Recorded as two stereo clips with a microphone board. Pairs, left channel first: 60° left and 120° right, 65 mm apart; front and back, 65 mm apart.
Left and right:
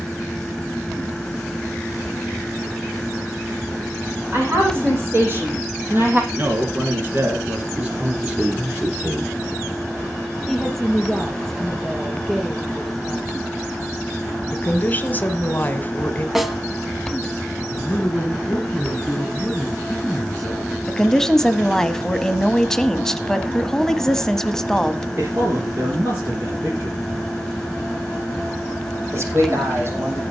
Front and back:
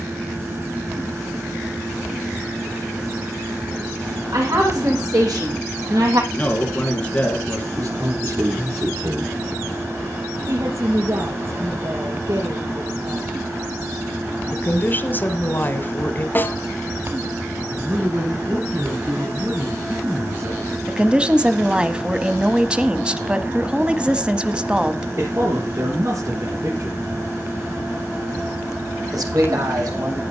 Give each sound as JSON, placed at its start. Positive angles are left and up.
{"t": 4.3, "sound": "a woman speaking", "azimuth_deg": -175, "distance_m": 7.5}
{"t": 6.3, "sound": "a man speaking", "azimuth_deg": -70, "distance_m": 3.0}
{"t": 7.8, "sound": "a man speaking", "azimuth_deg": 170, "distance_m": 4.5}
{"t": 10.5, "sound": "a woman speaking", "azimuth_deg": 150, "distance_m": 6.5}
{"t": 14.5, "sound": "a woman speaking", "azimuth_deg": 25, "distance_m": 1.4}
{"t": 16.4, "sound": "a snare drum", "azimuth_deg": -30, "distance_m": 1.2}
{"t": 17.7, "sound": "a man speaking", "azimuth_deg": 135, "distance_m": 3.0}
{"t": 20.9, "sound": "a woman speaking", "azimuth_deg": 125, "distance_m": 1.0}
{"t": 25.2, "sound": "a man speaking", "azimuth_deg": -170, "distance_m": 4.0}
{"t": 29.1, "sound": "a man speaking", "azimuth_deg": -165, "distance_m": 6.5}